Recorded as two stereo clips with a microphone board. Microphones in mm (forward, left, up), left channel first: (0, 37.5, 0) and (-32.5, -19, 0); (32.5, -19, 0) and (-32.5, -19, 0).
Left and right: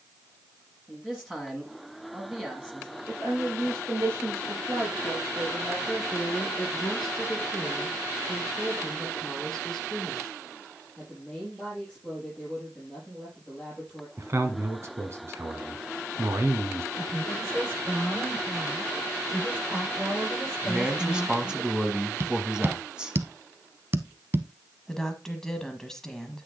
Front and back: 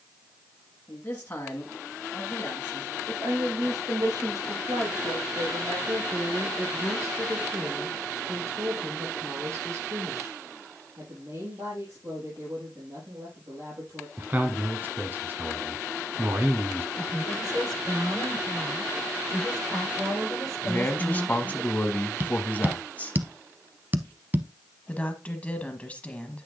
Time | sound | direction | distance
0.9 | a man speaking | 45° right | 1.5 m
3.1 | a woman speaking | 170° right | 5 m
5.9 | a woman speaking | 145° left | 4 m
11.0 | a woman speaking | 150° left | 5 m
14.2 | a man speaking | 130° right | 1.4 m
17.0 | a woman speaking | 165° right | 7 m
20.6 | a man speaking | 50° right | 1.3 m
22.2 | tapping | 140° right | 0.5 m
24.9 | a woman speaking | 5° right | 1.2 m